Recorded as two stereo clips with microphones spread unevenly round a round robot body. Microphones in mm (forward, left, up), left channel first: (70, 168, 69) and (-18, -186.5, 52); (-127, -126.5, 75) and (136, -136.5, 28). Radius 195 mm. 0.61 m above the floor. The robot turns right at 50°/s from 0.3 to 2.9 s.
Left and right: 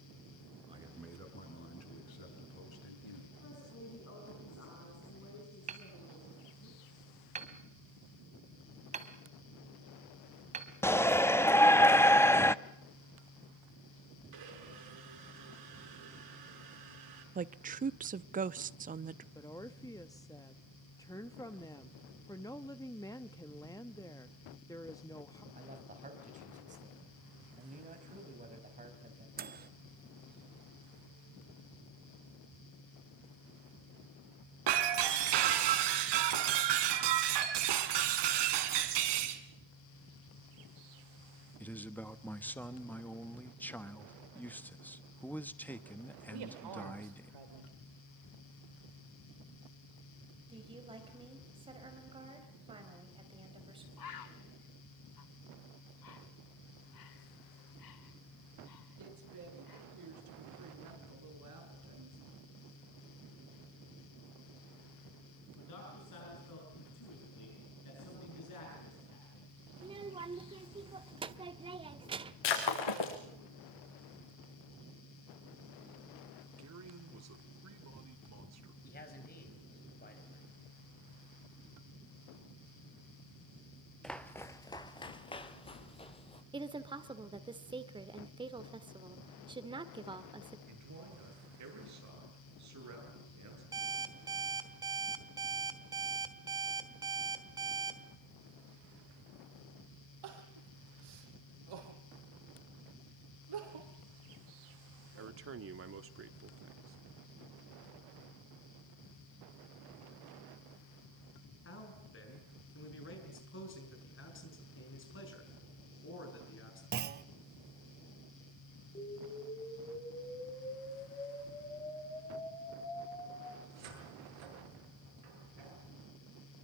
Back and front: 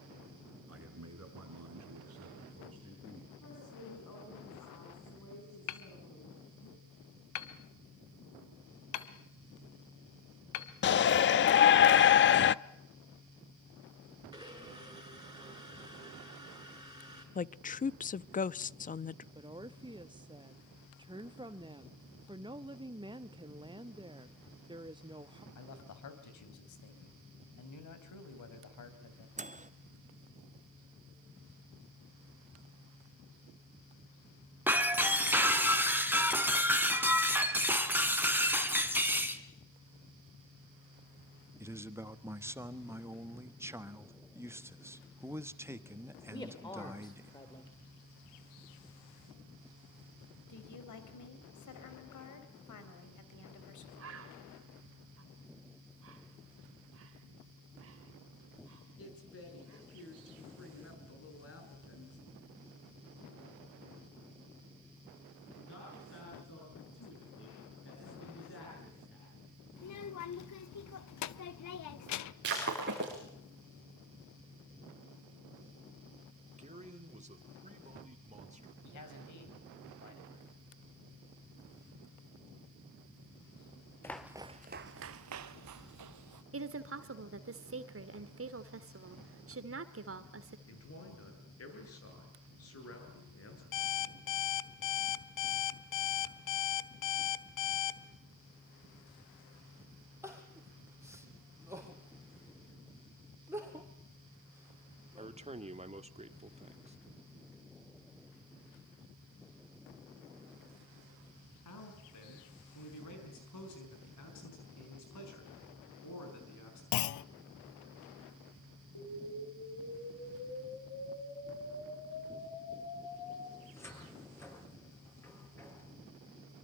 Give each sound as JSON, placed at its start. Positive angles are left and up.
{"t": 0.7, "sound": "a man speaking", "azimuth_deg": -30, "distance_m": 6.5}
{"t": 3.4, "sound": "a woman speaking", "azimuth_deg": 135, "distance_m": 7.5}
{"t": 5.7, "sound": "hammering", "azimuth_deg": -175, "distance_m": 1.8}
{"t": 10.8, "sound": "a shout", "azimuth_deg": 160, "distance_m": 0.6}
{"t": 14.3, "sound": "a blender", "azimuth_deg": -75, "distance_m": 6.5}
{"t": 17.4, "sound": "a woman speaking", "azimuth_deg": -130, "distance_m": 0.6}
{"t": 19.4, "sound": "a woman speaking", "azimuth_deg": 0, "distance_m": 0.8}
{"t": 25.6, "sound": "a man speaking", "azimuth_deg": -175, "distance_m": 4.0}
{"t": 29.4, "sound": "a microwave", "azimuth_deg": -50, "distance_m": 1.2}
{"t": 34.7, "sound": "breaking glass", "azimuth_deg": -85, "distance_m": 2.5}
{"t": 41.6, "sound": "a man speaking", "azimuth_deg": -10, "distance_m": 1.3}
{"t": 46.3, "sound": "a man speaking", "azimuth_deg": -105, "distance_m": 3.0}
{"t": 50.5, "sound": "a woman speaking", "azimuth_deg": 180, "distance_m": 4.0}
{"t": 54.0, "sound": "a bird", "azimuth_deg": 45, "distance_m": 1.5}
{"t": 59.0, "sound": "a woman speaking", "azimuth_deg": -145, "distance_m": 7.5}
{"t": 65.5, "sound": "a man speaking", "azimuth_deg": 120, "distance_m": 7.5}
{"t": 69.8, "sound": "a child speaking", "azimuth_deg": 180, "distance_m": 1.1}
{"t": 72.4, "sound": "breaking glass", "azimuth_deg": 60, "distance_m": 5.0}
{"t": 76.6, "sound": "a man speaking", "azimuth_deg": -60, "distance_m": 2.5}
{"t": 78.8, "sound": "a man speaking", "azimuth_deg": 145, "distance_m": 4.5}
{"t": 84.0, "sound": "footsteps", "azimuth_deg": 155, "distance_m": 0.6}
{"t": 86.5, "sound": "a woman speaking", "azimuth_deg": -30, "distance_m": 1.7}
{"t": 90.7, "sound": "a man speaking", "azimuth_deg": -150, "distance_m": 10.0}
{"t": 93.7, "sound": "an alarm clock", "azimuth_deg": 175, "distance_m": 1.3}
{"t": 100.2, "sound": "crying", "azimuth_deg": -85, "distance_m": 5.0}
{"t": 105.2, "sound": "a man speaking", "azimuth_deg": -55, "distance_m": 1.5}
{"t": 111.7, "sound": "a man speaking", "azimuth_deg": 135, "distance_m": 6.5}
{"t": 116.9, "sound": "a clunk", "azimuth_deg": -170, "distance_m": 0.6}
{"t": 119.0, "sound": "an explosion", "azimuth_deg": 150, "distance_m": 3.5}
{"t": 123.6, "sound": "a cupboard door", "azimuth_deg": -100, "distance_m": 9.0}